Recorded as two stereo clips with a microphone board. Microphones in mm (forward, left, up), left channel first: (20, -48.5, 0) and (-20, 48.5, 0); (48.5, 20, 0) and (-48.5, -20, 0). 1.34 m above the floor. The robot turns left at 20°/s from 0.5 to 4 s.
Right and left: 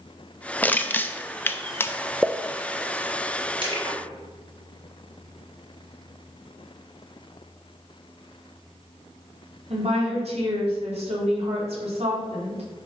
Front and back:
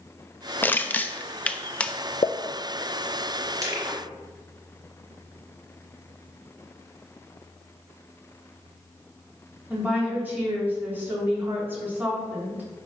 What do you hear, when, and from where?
0.6 s crushing: 15° right, 0.6 m; by 1.9 s 40° right, 0.6 m
2.2 s a pop: 30° left, 0.5 m; by 2.4 s 25° left, 0.5 m
3.6 s crushing: 145° left, 4 m; by 4.0 s 140° left, 4 m
9.7 s a woman speaking: 130° left, 4 m